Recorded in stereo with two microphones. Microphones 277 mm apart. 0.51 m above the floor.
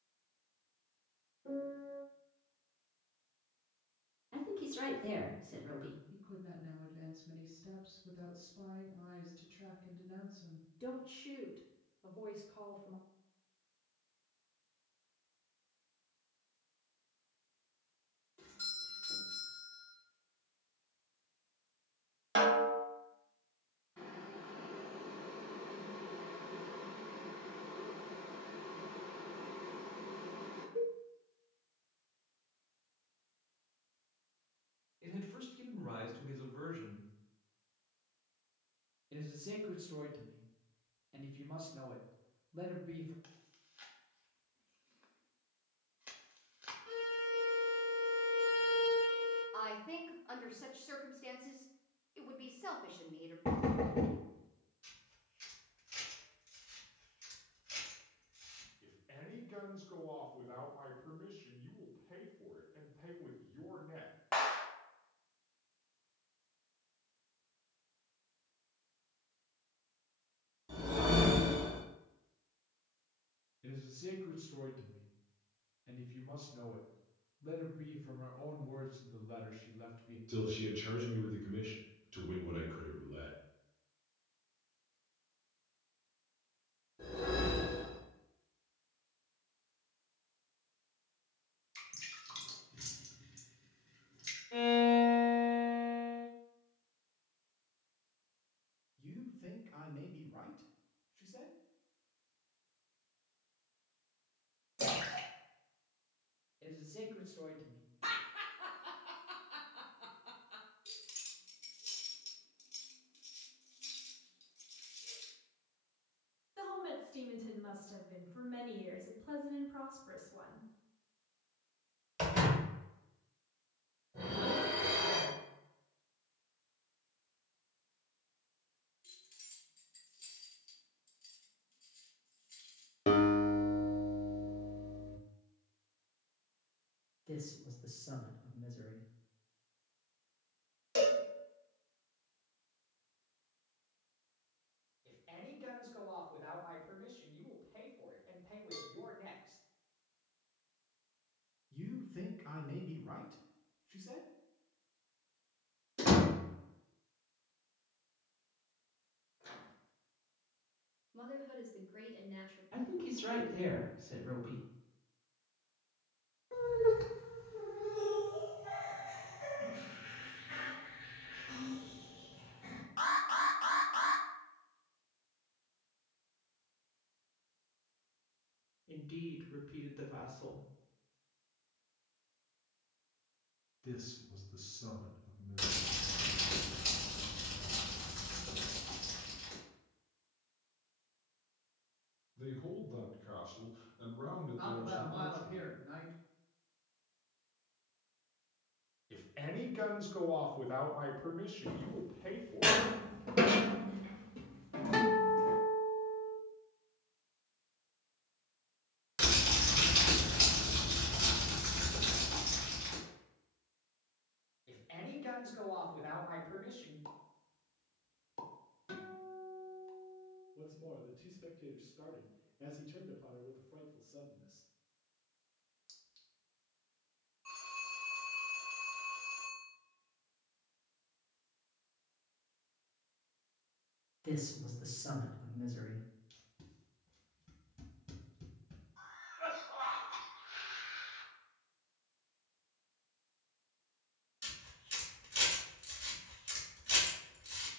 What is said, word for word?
I think he's right there, said Roby. He could not now advance many steps without spying eyes to track and denounce him. Don't shoot, a voice called from It had first given rise to his aversion. It is a sacred story to me, and if you must know it, let it be from I think, under such circumstances, it would be selfish in me to... If any guns go off without my permission, you will pay for it, and pay with your neck. It is a sacred story to me, and if you must know it, let it be from her own words in the letter she left behind. Still, she had charged me with the commission, to win what I could at roulette. You think I may be right? She said. It is a sacred story to me. The home at Steventon must have been for many years a pleasant and prosperous one. This was the summit of misery. If any guns go off without my permission, you will pay for it, and pay with your necks. You think I may be right? She said. Motherhood is the great and natural... I think he's right there, said Roby. Indeed, repeated the vassal. This was the summit of misery. They hold that castle, and round it there is about a mile up here, knight. If any guns go off without my permission, you will pay for it. If any guns go off without my permission... Once more, the two spectators started as he turned upon her with a frightful suddenness. This was the summit of misery.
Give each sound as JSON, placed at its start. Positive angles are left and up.
{"t": 1.4, "sound": "a piano", "side_deg": -50, "distance_m": 1.9}
{"t": 4.3, "sound": "a woman speaking", "side_deg": -25, "distance_m": 1.2}
{"t": 6.1, "sound": "a woman speaking", "side_deg": -30, "distance_m": 2.0}
{"t": 10.8, "sound": "a woman speaking", "side_deg": 15, "distance_m": 0.7}
{"t": 18.4, "sound": "a doorbell", "side_deg": 5, "distance_m": 1.3}
{"t": 22.4, "sound": "a snare drum", "side_deg": -45, "distance_m": 0.5}
{"t": 24.0, "sound": "boiling", "side_deg": 5, "distance_m": 1.8}
{"t": 30.8, "sound": "a cowbell", "side_deg": -50, "distance_m": 0.5}
{"t": 35.0, "sound": "a man speaking", "side_deg": -50, "distance_m": 1.7}
{"t": 39.1, "sound": "a man speaking", "side_deg": -15, "distance_m": 0.7}
{"t": 43.2, "sound": "chewing", "side_deg": -5, "distance_m": 0.5}
{"t": 46.9, "sound": "a violin", "side_deg": -55, "distance_m": 1.7}
{"t": 49.5, "sound": "a woman speaking", "side_deg": 5, "distance_m": 0.7}
{"t": 53.5, "sound": "knocking", "side_deg": 20, "distance_m": 1.2}
{"t": 54.8, "sound": "a camera shutter", "side_deg": -60, "distance_m": 1.9}
{"t": 58.8, "sound": "a man speaking", "side_deg": 0, "distance_m": 1.1}
{"t": 64.3, "sound": "a clap", "side_deg": 5, "distance_m": 0.8}
{"t": 70.7, "sound": "a whoosh", "side_deg": -15, "distance_m": 0.9}
{"t": 73.6, "sound": "a man speaking", "side_deg": 45, "distance_m": 1.5}
{"t": 80.3, "sound": "a man speaking", "side_deg": -25, "distance_m": 0.9}
{"t": 87.0, "sound": "a whoosh", "side_deg": -35, "distance_m": 1.4}
{"t": 91.8, "sound": "dripping", "side_deg": -50, "distance_m": 1.0}
{"t": 94.5, "sound": "a violin", "side_deg": 35, "distance_m": 1.2}
{"t": 99.0, "sound": "a man speaking", "side_deg": 25, "distance_m": 0.9}
{"t": 104.8, "sound": "a splash", "side_deg": -75, "distance_m": 0.9}
{"t": 106.6, "sound": "a man speaking", "side_deg": 5, "distance_m": 1.5}
{"t": 108.0, "sound": "laughter", "side_deg": -20, "distance_m": 0.8}
{"t": 110.8, "sound": "keys jangling", "side_deg": 25, "distance_m": 0.6}
{"t": 116.6, "sound": "a woman speaking", "side_deg": -65, "distance_m": 1.9}
{"t": 122.2, "sound": "a door slam", "side_deg": -25, "distance_m": 1.1}
{"t": 124.1, "sound": "dishes clattering", "side_deg": -35, "distance_m": 1.7}
{"t": 129.0, "sound": "keys jangling", "side_deg": 30, "distance_m": 0.8}
{"t": 133.1, "sound": "a guitar", "side_deg": 25, "distance_m": 0.5}
{"t": 137.3, "sound": "a man speaking", "side_deg": 20, "distance_m": 1.2}
{"t": 140.9, "sound": "a cowbell", "side_deg": -40, "distance_m": 0.9}
{"t": 145.1, "sound": "a man speaking", "side_deg": -15, "distance_m": 1.3}
{"t": 148.7, "sound": "a cowbell", "side_deg": -55, "distance_m": 1.4}
{"t": 151.7, "sound": "a man speaking", "side_deg": -5, "distance_m": 1.6}
{"t": 156.0, "sound": "a door slam", "side_deg": -65, "distance_m": 1.6}
{"t": 159.4, "sound": "a microwave", "side_deg": 40, "distance_m": 1.1}
{"t": 161.1, "sound": "a woman speaking", "side_deg": -25, "distance_m": 1.2}
{"t": 162.7, "sound": "a woman speaking", "side_deg": -25, "distance_m": 1.4}
{"t": 166.5, "sound": "laughter", "side_deg": 35, "distance_m": 1.1}
{"t": 173.0, "sound": "an alarm", "side_deg": 25, "distance_m": 0.6}
{"t": 178.9, "sound": "a woman speaking", "side_deg": 50, "distance_m": 1.0}
{"t": 183.8, "sound": "a man speaking", "side_deg": 45, "distance_m": 1.0}
{"t": 185.6, "sound": "crumpling", "side_deg": -35, "distance_m": 1.8}
{"t": 192.4, "sound": "a man speaking", "side_deg": -50, "distance_m": 1.8}
{"t": 194.6, "sound": "a man speaking", "side_deg": -55, "distance_m": 1.2}
{"t": 199.1, "sound": "a man speaking", "side_deg": 0, "distance_m": 0.9}
{"t": 201.7, "sound": "footsteps", "side_deg": 25, "distance_m": 1.0}
{"t": 204.9, "sound": "a guitar", "side_deg": 5, "distance_m": 1.1}
{"t": 209.2, "sound": "crumpling", "side_deg": -85, "distance_m": 1.3}
{"t": 214.7, "sound": "a man speaking", "side_deg": 40, "distance_m": 1.1}
{"t": 217.1, "sound": "a pop", "side_deg": 50, "distance_m": 0.5}
{"t": 218.9, "sound": "a guitar", "side_deg": -80, "distance_m": 1.2}
{"t": 220.6, "sound": "a man speaking", "side_deg": -15, "distance_m": 1.2}
{"t": 225.9, "sound": "a clink", "side_deg": -45, "distance_m": 0.7}
{"t": 227.4, "sound": "a phone ringing", "side_deg": -65, "distance_m": 1.6}
{"t": 234.2, "sound": "a man speaking", "side_deg": 25, "distance_m": 1.0}
{"t": 236.3, "sound": "tape being pulled", "side_deg": -20, "distance_m": 1.2}
{"t": 239.0, "sound": "a cough", "side_deg": -10, "distance_m": 1.6}
{"t": 244.4, "sound": "a camera shutter", "side_deg": -55, "distance_m": 1.1}